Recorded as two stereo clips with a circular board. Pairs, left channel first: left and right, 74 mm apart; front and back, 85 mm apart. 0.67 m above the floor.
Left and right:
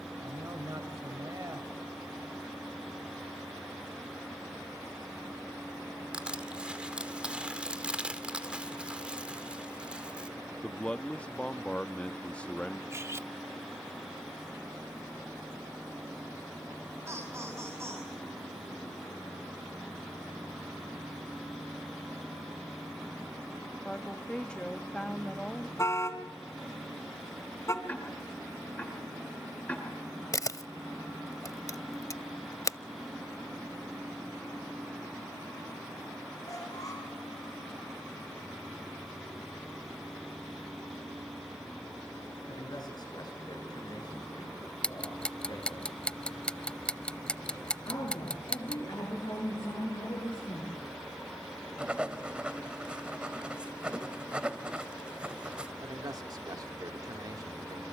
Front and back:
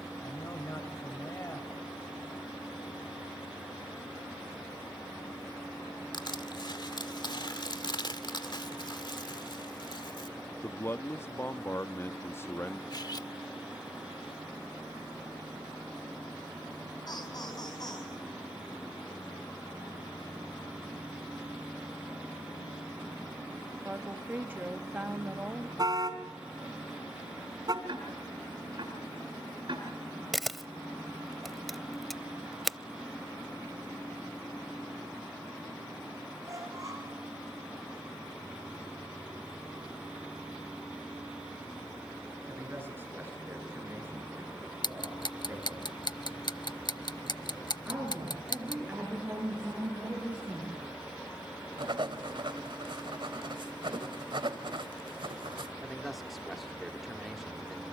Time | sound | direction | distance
0.2 | a man speaking | 50° right | 3.5 m
6.1 | crushing | 15° right | 2.0 m
10.6 | a man speaking | 30° left | 0.7 m
12.9 | cutlery clinking | 35° right | 0.7 m
17.1 | laughter | 35° right | 5 m
23.8 | a woman speaking | 150° left | 1.0 m
25.8 | a car horn | 140° left | 3 m
27.9 | ticking | 160° left | 8.5 m
30.3 | a camera shutter | 90° left | 0.5 m
36.5 | a squeak | 130° left | 8.5 m
42.5 | a man speaking | 115° left | 9.5 m
44.8 | ticking | 15° left | 0.7 m
47.9 | a woman speaking | 105° left | 9 m
51.8 | writing | 165° right | 2.0 m
55.8 | a man speaking | 90° right | 2.0 m